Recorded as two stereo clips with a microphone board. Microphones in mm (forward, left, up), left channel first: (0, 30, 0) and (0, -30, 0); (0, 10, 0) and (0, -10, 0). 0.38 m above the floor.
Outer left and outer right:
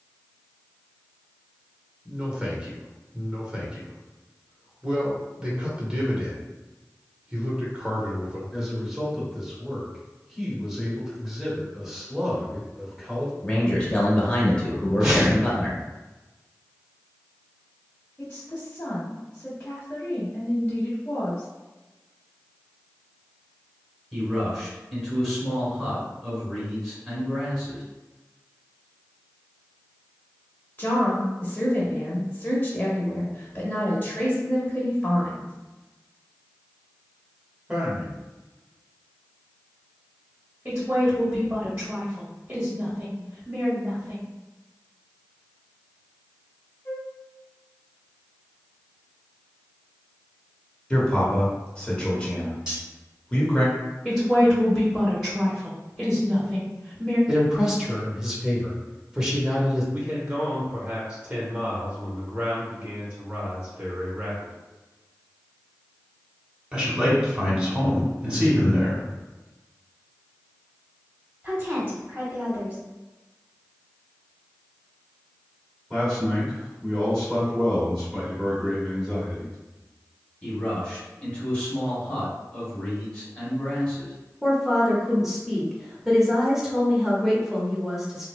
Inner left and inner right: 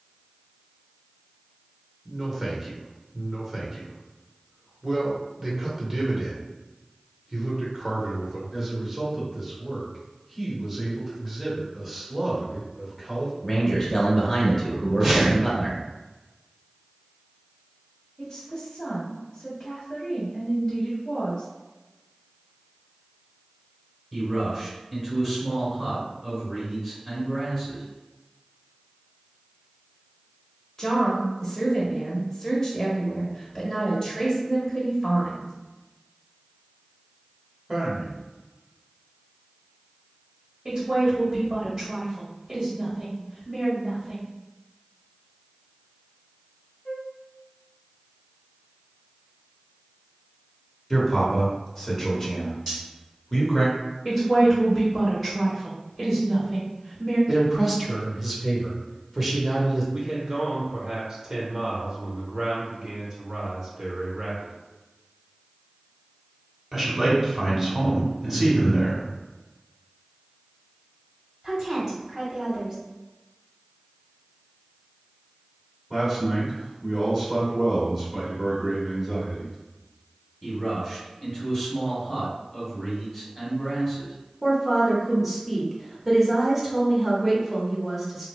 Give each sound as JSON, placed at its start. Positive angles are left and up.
{"t": 2.0, "sound": "a man speaking", "side_deg": -20, "distance_m": 0.8}
{"t": 8.5, "sound": "a man speaking", "side_deg": -10, "distance_m": 1.2}
{"t": 13.4, "sound": "a man speaking", "side_deg": 20, "distance_m": 1.1}
{"t": 15.0, "sound": "a whoosh", "side_deg": -10, "distance_m": 1.3}
{"t": 18.2, "sound": "a woman speaking", "side_deg": 25, "distance_m": 1.1}
{"t": 24.1, "sound": "a man speaking", "side_deg": 0, "distance_m": 1.6}
{"t": 30.8, "sound": "a woman speaking", "side_deg": 30, "distance_m": 1.2}
{"t": 37.7, "sound": "a man speaking", "side_deg": -10, "distance_m": 1.0}
{"t": 40.6, "sound": "a woman speaking", "side_deg": -25, "distance_m": 1.6}
{"t": 46.9, "sound": "a flute", "side_deg": 40, "distance_m": 1.0}
{"t": 50.9, "sound": "a man speaking", "side_deg": 15, "distance_m": 1.1}
{"t": 52.7, "sound": "cutlery clinking", "side_deg": -10, "distance_m": 1.5}
{"t": 54.0, "sound": "a woman speaking", "side_deg": -5, "distance_m": 1.9}
{"t": 57.3, "sound": "a man speaking", "side_deg": -10, "distance_m": 0.8}
{"t": 59.9, "sound": "a man speaking", "side_deg": -20, "distance_m": 0.9}
{"t": 66.7, "sound": "a man speaking", "side_deg": -20, "distance_m": 1.3}
{"t": 71.4, "sound": "a woman speaking", "side_deg": -30, "distance_m": 1.7}
{"t": 75.9, "sound": "a man speaking", "side_deg": 5, "distance_m": 1.1}
{"t": 80.4, "sound": "a man speaking", "side_deg": 10, "distance_m": 2.0}
{"t": 84.4, "sound": "a woman speaking", "side_deg": -10, "distance_m": 1.0}